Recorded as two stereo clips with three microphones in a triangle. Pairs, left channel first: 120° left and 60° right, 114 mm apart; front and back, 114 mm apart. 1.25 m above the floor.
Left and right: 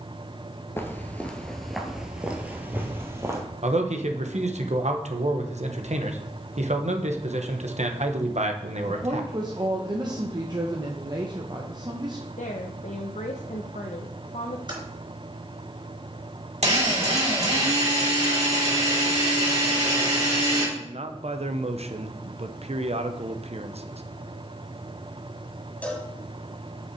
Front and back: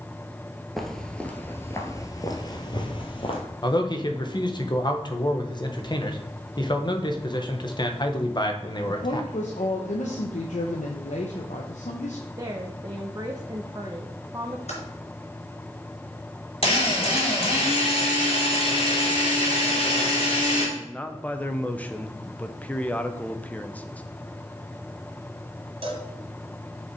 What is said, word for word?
Although he had refused to go out to war with his entertainers, he felt no disposition to stand idly by when they were attacked. The point was all innocently driven in later by the Sunday school. There, they embraced and parted. Promised. Not by their motion, but periodical appearances.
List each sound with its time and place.
0.8 s footsteps: 85° left, 1.3 m; by 3.4 s 5° right, 1.8 m
3.6 s a man speaking: 50° right, 1.0 m
8.9 s a woman speaking: 5° right, 0.9 m
12.4 s a woman speaking: 120° left, 0.8 m
14.7 s typing on a keyboard: 15° right, 3.5 m
16.6 s a drill: 35° right, 4 m
20.8 s a man speaking: 80° right, 0.8 m
25.8 s a cowbell: 165° right, 1.6 m